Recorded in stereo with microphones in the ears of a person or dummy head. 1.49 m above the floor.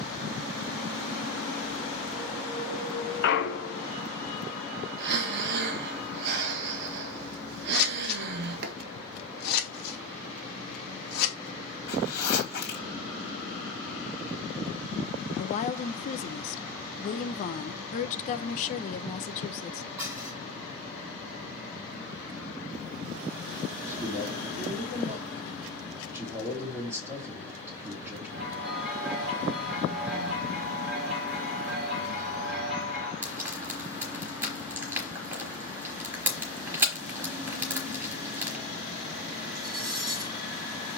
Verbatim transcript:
wild enthusiast, William Vaughan, urged Governor Shirley of Massachusetts. You've already been stuffing to your judgment.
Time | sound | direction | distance
3.2 | a clunk | 60° left (ahead or behind) | 1.0 m
5.0 | breathing | 60° right (ahead or behind) | 1.6 m
7.7 | scissors | 60° left (ahead or behind) | 2.5 m
11.9 | a zipper | 55° left (ahead or behind) | 2 m
15.4 | a woman speaking | 40° left (ahead or behind) | 0.9 m
20.0 | dishes clattering | 15° right (ahead or behind) | 4 m
23.8 | a man speaking | 15° right (ahead or behind) | 4 m
28.3 | a bell | 5° right (ahead or behind) | 3.5 m
33.2 | frying | 15° right (ahead or behind) | 4 m
39.5 | cutlery clinking | 20° right (ahead or behind) | 3 m